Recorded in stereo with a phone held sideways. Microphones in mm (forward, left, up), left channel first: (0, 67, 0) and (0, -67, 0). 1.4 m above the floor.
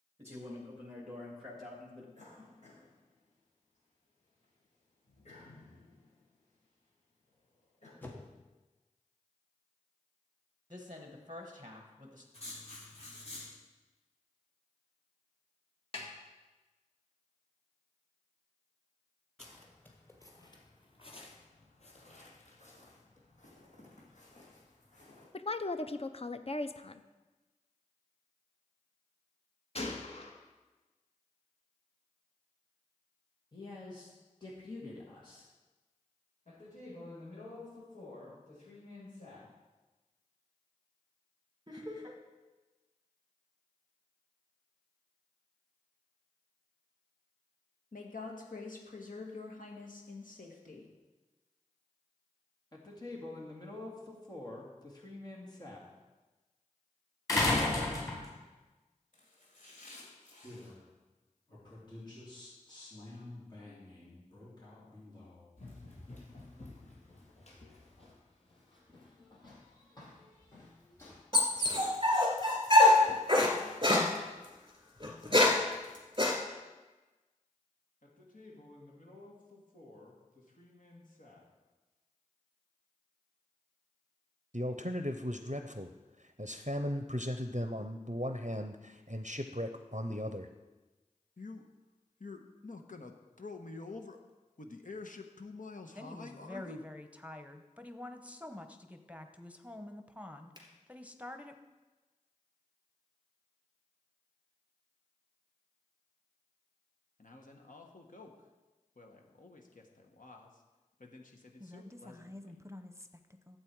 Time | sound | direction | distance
0.2 | a man speaking | 20° right (ahead or behind) | 2 m
2.1 | a cough | 60° left (ahead or behind) | 6 m
8.0 | a whoosh | 15° left (ahead or behind) | 1.4 m
10.7 | a woman speaking | 35° right (ahead or behind) | 1.2 m
12.3 | writing | 50° left (ahead or behind) | 3.5 m
15.9 | a snare drum | 45° left (ahead or behind) | 1.9 m
19.4 | footsteps | 5° left (ahead or behind) | 2 m
25.3 | a woman speaking | 45° left (ahead or behind) | 0.6 m
29.8 | a gunshot | 50° left (ahead or behind) | 1.4 m
33.5 | a man speaking | 35° left (ahead or behind) | 1.9 m
36.5 | a man speaking | 70° left (ahead or behind) | 5.5 m
41.7 | laughter | 30° right (ahead or behind) | 2 m
47.9 | a woman speaking | 80° left | 1.9 m
52.7 | a man speaking | 30° left (ahead or behind) | 2 m
57.3 | a door slam | 25° left (ahead or behind) | 4 m
59.1 | chopping | 65° left (ahead or behind) | 2.5 m
60.4 | a man speaking | 35° left (ahead or behind) | 3.5 m
65.6 | running footsteps | 65° left (ahead or behind) | 3 m
71.3 | a dog barking | 35° right (ahead or behind) | 2 m
78.0 | a man speaking | 90° left | 2.5 m
84.5 | a man speaking | 60° right (ahead or behind) | 0.5 m
91.4 | a man speaking | 75° left (ahead or behind) | 1.0 m
96.0 | a woman speaking | 10° right (ahead or behind) | 0.8 m
100.5 | a finger snap | 30° right (ahead or behind) | 2.5 m
107.2 | a man speaking | 75° left (ahead or behind) | 1.3 m
111.6 | a woman speaking | 20° right (ahead or behind) | 0.7 m